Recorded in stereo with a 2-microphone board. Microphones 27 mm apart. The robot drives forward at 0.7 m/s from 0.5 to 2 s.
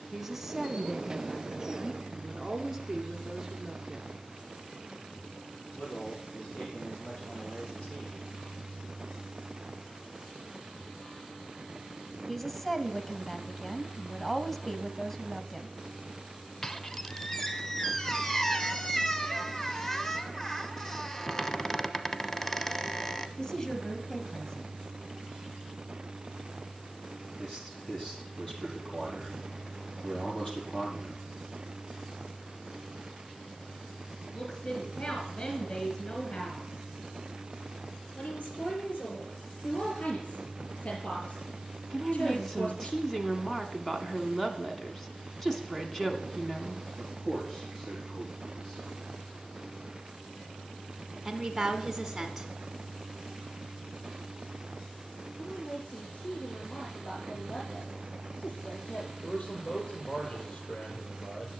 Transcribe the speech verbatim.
Jesus said he would come back again and would always be with those who loved him. Woodall is taking as much on the legs as he. Jesus said he would come back again and would always be with those who loved him. This is your birthday present. Hist, hist, whispered the choir. We're almost upon them. Books didn't count them days, no how. When he was four years old, Your Highness, said Fox. And I made some teasing remark about her love letters, just for a joke, you know. Of course, said Coldface. Henry bowed his assent. Someone made some teasing remark about her love letters, just for a joke. There were some boats and barges stranded in the mud.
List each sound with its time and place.
0.1 s a woman speaking: 10° right (ahead or behind), 1.3 m; by 4.2 s 5° right (ahead or behind), 2 m
5.7 s a man speaking: 70° left (ahead or behind), 5.5 m
12.3 s a woman speaking: 10° left (ahead or behind), 1.0 m
16.6 s a squeak: 15° left (ahead or behind), 0.7 m
23.4 s a woman speaking: 30° left (ahead or behind), 1.5 m
27.4 s a man speaking: 30° left (ahead or behind), 5 m
34.3 s a woman speaking: 55° left (ahead or behind), 2.5 m
38.1 s a woman speaking: 75° left (ahead or behind), 5 m
39.6 s a woman speaking: 55° left (ahead or behind), 4.5 m
41.9 s a woman speaking: 10° left (ahead or behind), 1.6 m
47.0 s a man speaking: 15° left (ahead or behind), 4.5 m
51.2 s a woman speaking: 10° right (ahead or behind), 1.8 m
55.4 s a woman speaking: 50° left (ahead or behind), 6.5 m
59.2 s a man speaking: 75° left (ahead or behind), 4.5 m